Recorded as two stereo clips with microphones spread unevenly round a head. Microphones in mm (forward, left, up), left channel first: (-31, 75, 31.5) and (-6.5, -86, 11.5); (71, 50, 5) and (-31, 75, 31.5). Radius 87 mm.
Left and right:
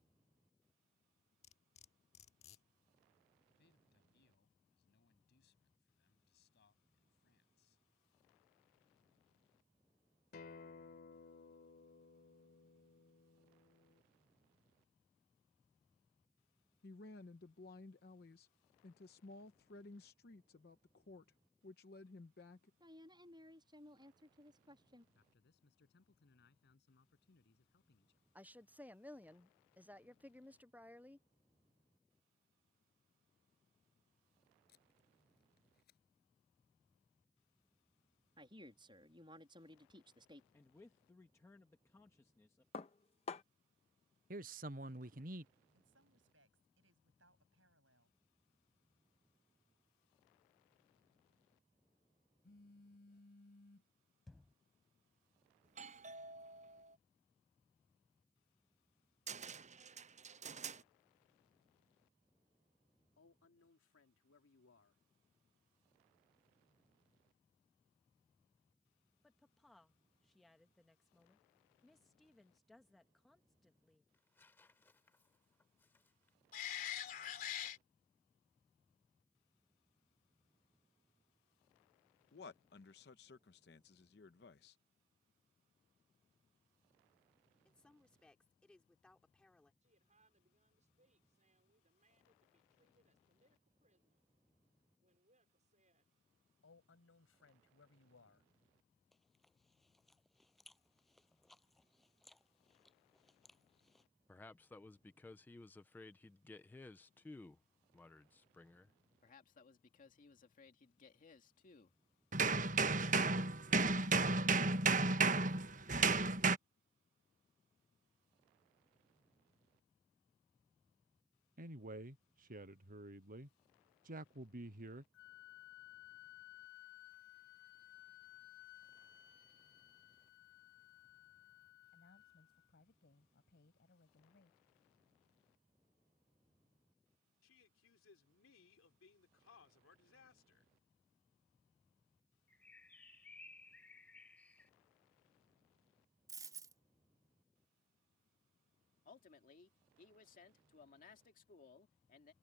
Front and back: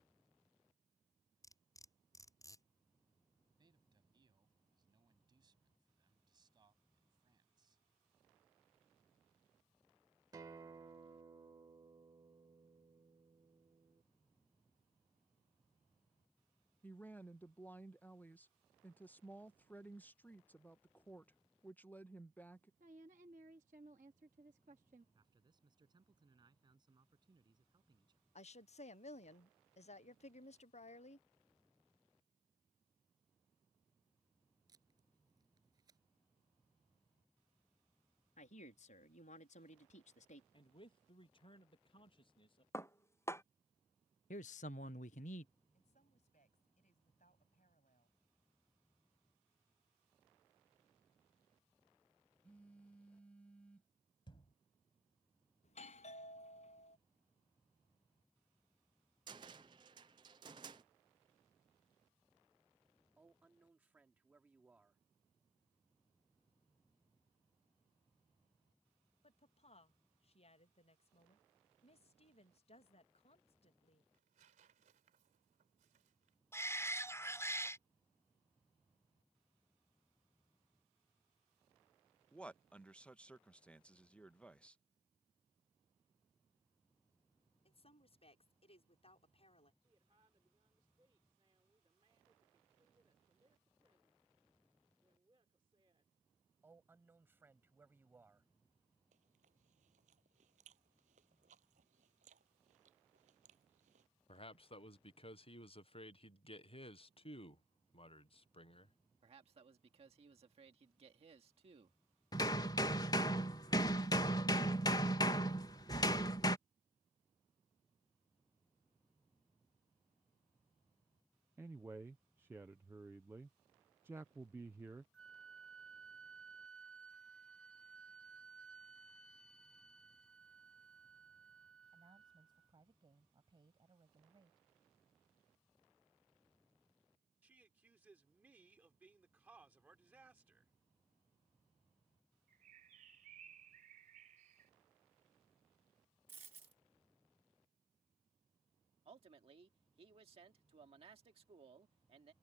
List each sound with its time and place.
1.4 s cutlery clinking: 50° left
3.6 s a man speaking: 120° left
10.3 s a guitar: 120° left
16.8 s a woman speaking: 60° left
22.8 s a woman speaking: 145° right
25.1 s a man speaking: 120° left
28.4 s a woman speaking: straight ahead
34.7 s tape being pulled: 120° left
38.4 s a man speaking: 15° right
40.5 s a man speaking: 25° left
42.7 s dishes clattering: 60° left
44.3 s a man speaking: 40° right
45.7 s a woman speaking: 60° right
52.4 s a phone buzzing: 70° left
54.3 s a thud: 20° left
55.6 s a doorbell: 35° right
59.3 s a cupboard door: 130° right
63.2 s a man speaking: 95° left
69.2 s a woman speaking: 10° left
74.1 s tearing paper: 175° left
76.5 s a shout: 55° left
82.3 s a man speaking: 70° left
87.7 s a woman speaking: 15° left
89.8 s a woman speaking: 130° right
96.6 s a man speaking: 100° left
99.1 s chewing: 175° right
104.3 s a man speaking: 20° left
109.2 s a man speaking: 140° left
112.3 s hammering: 80° right
121.6 s a man speaking: 115° right
125.1 s a flute: 70° left
131.9 s a woman speaking: 125° left
137.4 s a man speaking: 95° left
142.5 s a bird: straight behind
146.3 s a dropped coin: 150° right
149.1 s a man speaking: 140° left